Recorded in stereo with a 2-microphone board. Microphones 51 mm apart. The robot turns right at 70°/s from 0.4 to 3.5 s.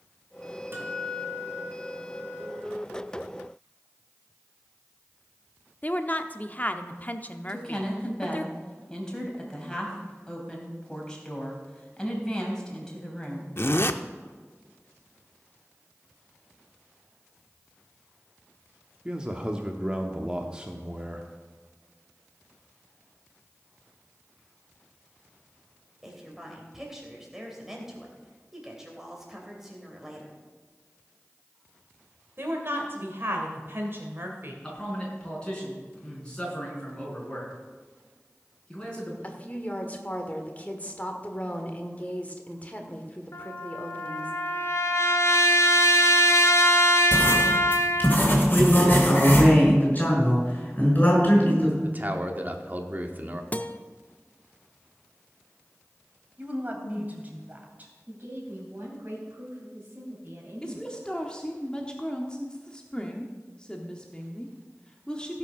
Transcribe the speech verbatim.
They were not to be had in the pension Murphy. Kenneth and Beth entered at the half-open porch door and advanced into the room. He has a husband around the lot somewhere. If you're buying pictures, there's an end to it. You get your walls covered sooner or later. They were not to be had in the pension Murphy. A prominent politician, suffering from overwork. He glanced at the... A few yards farther, the kids stopped the roan and gazed intently through the prickly openings. We lost our way in the jungle and blundered into the tower that upheld Ruth in our... You will not need to do that. He gave me one great proof of his sympathy at any... Is Miss Darcy much grown since the spring? Said Miss Bingley. Will she be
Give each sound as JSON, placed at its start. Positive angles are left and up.
{"t": 0.7, "sound": "a guitar", "azimuth_deg": -45, "distance_m": 3.5}
{"t": 5.8, "sound": "a woman speaking", "side_deg": 30, "distance_m": 0.7}
{"t": 7.5, "sound": "a woman speaking", "side_deg": 15, "distance_m": 3.0}
{"t": 13.6, "sound": "a zipper", "side_deg": 50, "distance_m": 0.6}
{"t": 19.1, "sound": "a man speaking", "side_deg": -15, "distance_m": 0.9}
{"t": 26.0, "sound": "a woman speaking", "side_deg": -5, "distance_m": 3.0}
{"t": 32.4, "sound": "a woman speaking", "side_deg": -45, "distance_m": 2.5}
{"t": 34.6, "sound": "a man speaking", "side_deg": 20, "distance_m": 5.0}
{"t": 39.2, "sound": "a woman speaking", "side_deg": 30, "distance_m": 1.6}
{"t": 43.3, "sound": "a trumpet", "side_deg": 60, "distance_m": 1.3}
{"t": 47.1, "sound": "writing", "side_deg": 40, "distance_m": 2.5}
{"t": 48.5, "sound": "a man speaking", "side_deg": 30, "distance_m": 6.5}
{"t": 51.8, "sound": "a man speaking", "side_deg": -35, "distance_m": 1.2}
{"t": 53.5, "sound": "a guitar", "side_deg": 30, "distance_m": 0.6}
{"t": 56.4, "sound": "a woman speaking", "side_deg": -30, "distance_m": 2.5}
{"t": 58.1, "sound": "a woman speaking", "side_deg": -40, "distance_m": 3.5}
{"t": 60.6, "sound": "a woman speaking", "side_deg": 15, "distance_m": 1.2}